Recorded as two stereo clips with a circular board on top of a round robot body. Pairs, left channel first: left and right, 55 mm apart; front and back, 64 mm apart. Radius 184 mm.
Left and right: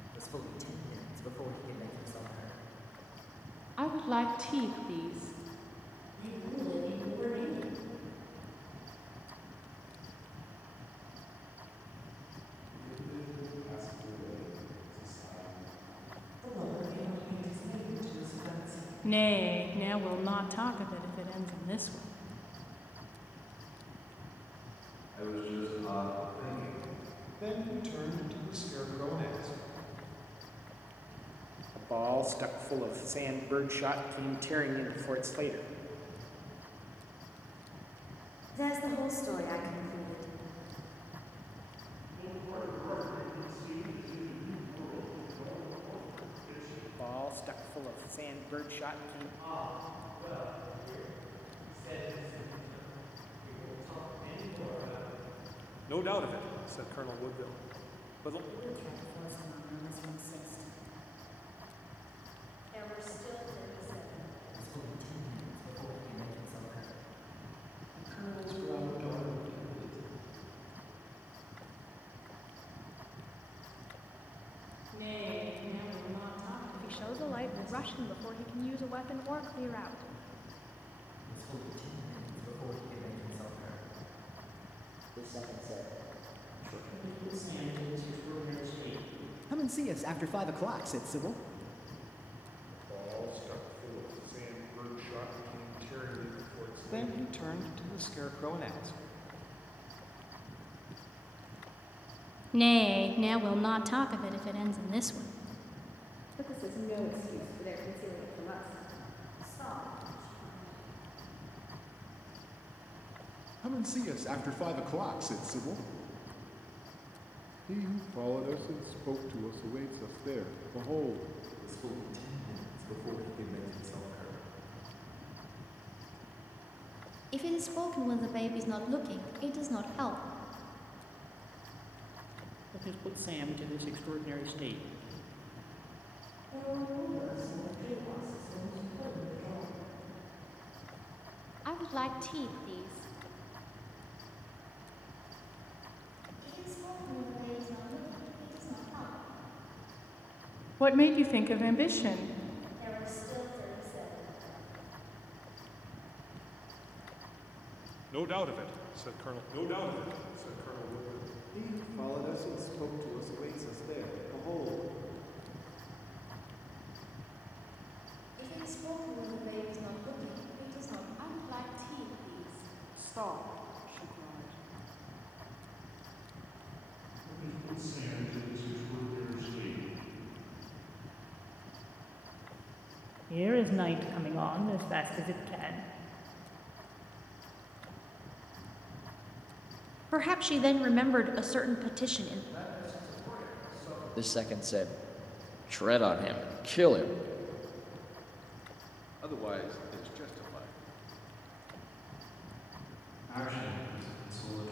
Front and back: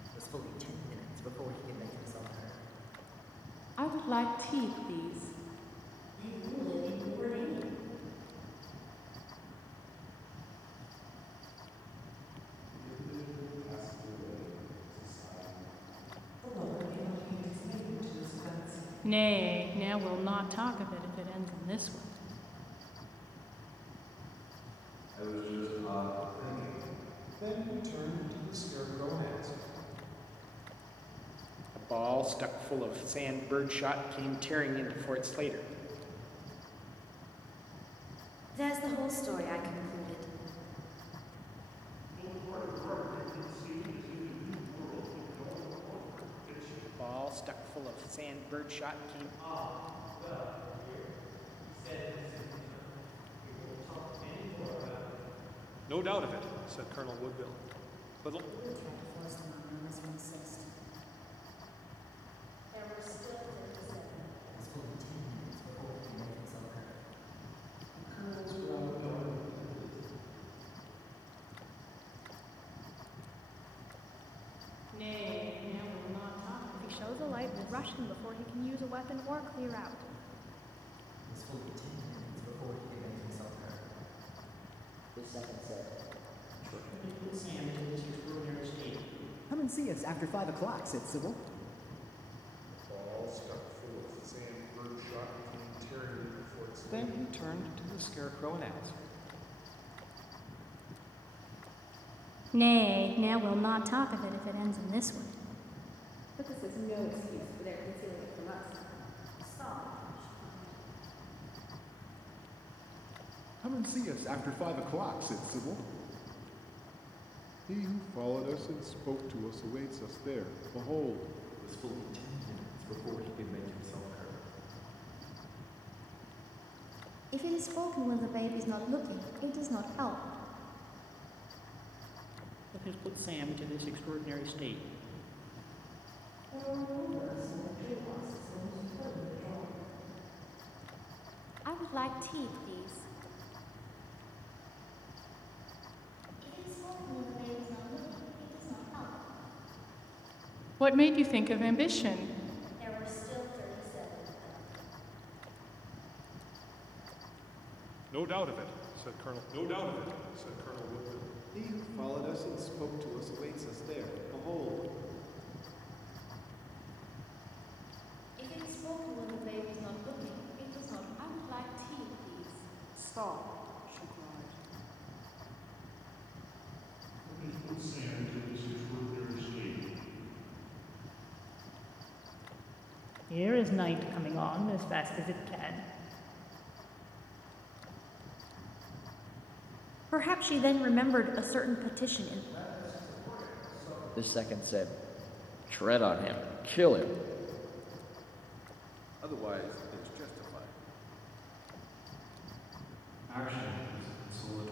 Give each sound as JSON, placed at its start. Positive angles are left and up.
{"t": 0.1, "sound": "a man speaking", "azimuth_deg": 50, "distance_m": 1.9}
{"t": 3.8, "sound": "a woman speaking", "azimuth_deg": -30, "distance_m": 1.0}
{"t": 6.2, "sound": "a man speaking", "azimuth_deg": -90, "distance_m": 6.0}
{"t": 12.7, "sound": "a man speaking", "azimuth_deg": 125, "distance_m": 5.0}
{"t": 16.4, "sound": "a woman speaking", "azimuth_deg": -65, "distance_m": 5.0}
{"t": 19.0, "sound": "a woman speaking", "azimuth_deg": 120, "distance_m": 1.0}
{"t": 25.1, "sound": "a man speaking", "azimuth_deg": 40, "distance_m": 5.0}
{"t": 27.4, "sound": "a man speaking", "azimuth_deg": -165, "distance_m": 3.0}
{"t": 31.8, "sound": "a man speaking", "azimuth_deg": -110, "distance_m": 1.1}
{"t": 38.5, "sound": "a woman speaking", "azimuth_deg": 85, "distance_m": 2.0}
{"t": 42.2, "sound": "a man speaking", "azimuth_deg": -95, "distance_m": 5.5}
{"t": 46.9, "sound": "a man speaking", "azimuth_deg": 105, "distance_m": 1.1}
{"t": 49.4, "sound": "a woman speaking", "azimuth_deg": -110, "distance_m": 5.0}
{"t": 55.9, "sound": "a man speaking", "azimuth_deg": 105, "distance_m": 1.2}
{"t": 58.5, "sound": "a woman speaking", "azimuth_deg": 140, "distance_m": 2.5}
{"t": 62.7, "sound": "a woman speaking", "azimuth_deg": 170, "distance_m": 3.5}
{"t": 64.5, "sound": "a man speaking", "azimuth_deg": 35, "distance_m": 4.0}
{"t": 68.0, "sound": "a woman speaking", "azimuth_deg": -10, "distance_m": 4.0}
{"t": 74.9, "sound": "a woman speaking", "azimuth_deg": -115, "distance_m": 1.9}
{"t": 76.7, "sound": "a woman speaking", "azimuth_deg": 135, "distance_m": 1.0}
{"t": 81.3, "sound": "a man speaking", "azimuth_deg": 150, "distance_m": 3.5}
{"t": 85.2, "sound": "a man speaking", "azimuth_deg": -130, "distance_m": 1.5}
{"t": 86.9, "sound": "a man speaking", "azimuth_deg": -80, "distance_m": 4.5}
{"t": 89.5, "sound": "a man speaking", "azimuth_deg": 0, "distance_m": 0.8}
{"t": 92.7, "sound": "a man speaking", "azimuth_deg": -150, "distance_m": 2.5}
{"t": 96.9, "sound": "a man speaking", "azimuth_deg": 45, "distance_m": 1.2}
{"t": 102.5, "sound": "a woman speaking", "azimuth_deg": -170, "distance_m": 0.9}
{"t": 106.4, "sound": "a woman speaking", "azimuth_deg": 50, "distance_m": 1.5}
{"t": 109.4, "sound": "a woman speaking", "azimuth_deg": 80, "distance_m": 3.0}
{"t": 113.6, "sound": "a man speaking", "azimuth_deg": -150, "distance_m": 1.2}
{"t": 117.7, "sound": "a man speaking", "azimuth_deg": -105, "distance_m": 0.8}
{"t": 121.6, "sound": "a man speaking", "azimuth_deg": -110, "distance_m": 1.7}
{"t": 127.3, "sound": "a woman speaking", "azimuth_deg": 180, "distance_m": 1.0}
{"t": 132.7, "sound": "a man speaking", "azimuth_deg": -130, "distance_m": 1.1}
{"t": 136.5, "sound": "a woman speaking", "azimuth_deg": -115, "distance_m": 4.0}
{"t": 141.7, "sound": "a woman speaking", "azimuth_deg": 35, "distance_m": 1.1}
{"t": 146.4, "sound": "a woman speaking", "azimuth_deg": -70, "distance_m": 4.0}
{"t": 150.8, "sound": "a woman speaking", "azimuth_deg": 85, "distance_m": 0.9}
{"t": 152.8, "sound": "a woman speaking", "azimuth_deg": -80, "distance_m": 3.5}
{"t": 158.1, "sound": "a man speaking", "azimuth_deg": -145, "distance_m": 0.8}
{"t": 159.5, "sound": "a man speaking", "azimuth_deg": 75, "distance_m": 2.0}
{"t": 161.5, "sound": "a man speaking", "azimuth_deg": 95, "distance_m": 2.0}
{"t": 168.4, "sound": "a woman speaking", "azimuth_deg": -70, "distance_m": 2.5}
{"t": 171.2, "sound": "a woman speaking", "azimuth_deg": -125, "distance_m": 2.5}
{"t": 173.0, "sound": "a woman speaking", "azimuth_deg": -135, "distance_m": 1.7}
{"t": 177.2, "sound": "a man speaking", "azimuth_deg": -115, "distance_m": 6.0}
{"t": 183.3, "sound": "a woman speaking", "azimuth_deg": -60, "distance_m": 0.9}
{"t": 190.1, "sound": "a woman speaking", "azimuth_deg": -25, "distance_m": 1.0}
{"t": 192.5, "sound": "a man speaking", "azimuth_deg": 15, "distance_m": 3.5}
{"t": 194.2, "sound": "a man speaking", "azimuth_deg": 15, "distance_m": 0.8}
{"t": 199.2, "sound": "a man speaking", "azimuth_deg": 145, "distance_m": 1.4}
{"t": 203.3, "sound": "a man speaking", "azimuth_deg": 120, "distance_m": 5.5}